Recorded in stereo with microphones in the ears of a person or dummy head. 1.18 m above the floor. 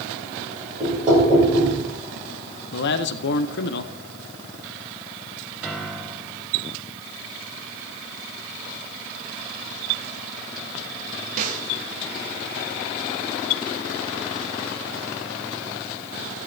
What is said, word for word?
The lad is a born criminal.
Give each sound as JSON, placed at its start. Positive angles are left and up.
{"t": 0.8, "sound": "knocking", "side_deg": -40, "distance_m": 3.5}
{"t": 2.7, "sound": "a man speaking", "side_deg": 65, "distance_m": 0.7}
{"t": 5.6, "sound": "a piano", "side_deg": 0, "distance_m": 1.5}
{"t": 11.4, "sound": "a snare drum", "side_deg": -50, "distance_m": 1.4}